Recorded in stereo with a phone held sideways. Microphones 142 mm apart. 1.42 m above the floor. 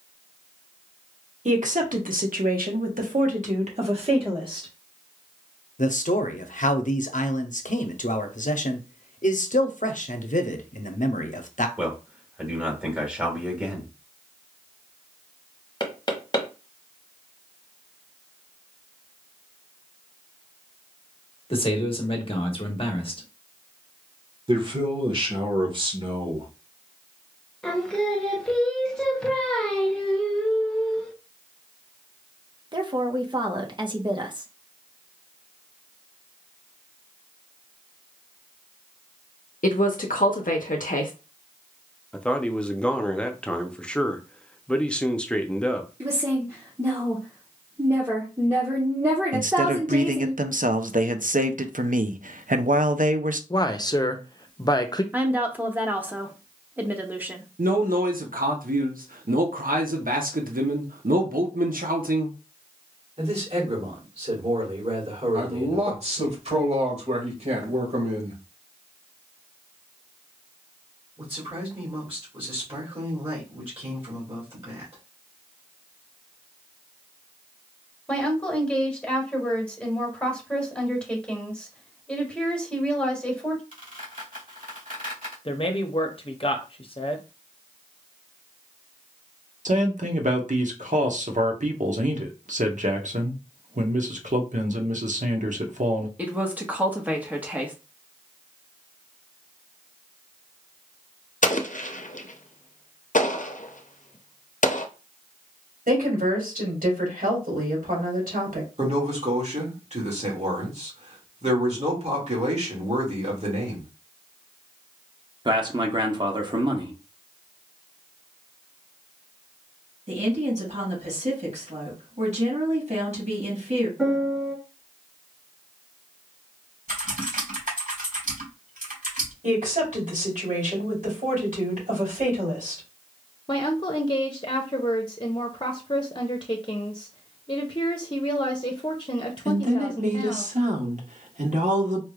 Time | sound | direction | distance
1.4 | a woman speaking | 60° right (ahead or behind) | 1.3 m
5.8 | a man speaking | 65° left (ahead or behind) | 0.7 m
11.8 | a man speaking | 10° right (ahead or behind) | 1.6 m
15.8 | knocking | 30° left (ahead or behind) | 0.8 m
21.5 | a man speaking | 40° left (ahead or behind) | 1.2 m
24.5 | a man speaking | 35° right (ahead or behind) | 1.3 m
27.6 | singing | 5° left (ahead or behind) | 0.9 m
32.7 | a woman speaking | 30° right (ahead or behind) | 1.0 m
39.6 | a woman speaking | 70° left (ahead or behind) | 0.6 m
42.1 | a man speaking | 10° left (ahead or behind) | 0.6 m
46.0 | a woman speaking | 20° right (ahead or behind) | 0.9 m
49.3 | a man speaking | 70° right (ahead or behind) | 0.5 m
53.5 | a man speaking | 30° left (ahead or behind) | 0.6 m
55.1 | a woman speaking | 15° right (ahead or behind) | 0.9 m
57.6 | a man speaking | 80° right | 0.8 m
63.2 | a man speaking | 50° right (ahead or behind) | 3 m
65.3 | a man speaking | 50° right (ahead or behind) | 1.9 m
71.2 | a man speaking | 40° right (ahead or behind) | 2.5 m
78.1 | a woman speaking | 5° left (ahead or behind) | 1.4 m
83.7 | a squeak | 75° right (ahead or behind) | 2 m
85.5 | a man speaking | 40° left (ahead or behind) | 0.6 m
89.7 | a man speaking | 60° right (ahead or behind) | 0.9 m
96.2 | a woman speaking | 10° right (ahead or behind) | 1.1 m
101.4 | an explosion | 65° left (ahead or behind) | 0.5 m
105.9 | a woman speaking | 85° right | 2.5 m
108.8 | a man speaking | 50° right (ahead or behind) | 2 m
115.5 | a man speaking | 30° right (ahead or behind) | 0.8 m
120.1 | a woman speaking | 55° right (ahead or behind) | 2.5 m
124.0 | a piano | centre (ahead or behind) | 1.9 m
126.9 | typing on a keyboard | 75° right (ahead or behind) | 3.5 m
129.4 | a woman speaking | 70° right (ahead or behind) | 3 m
133.5 | a woman speaking | 30° left (ahead or behind) | 0.6 m
139.4 | a woman speaking | 60° right (ahead or behind) | 1.2 m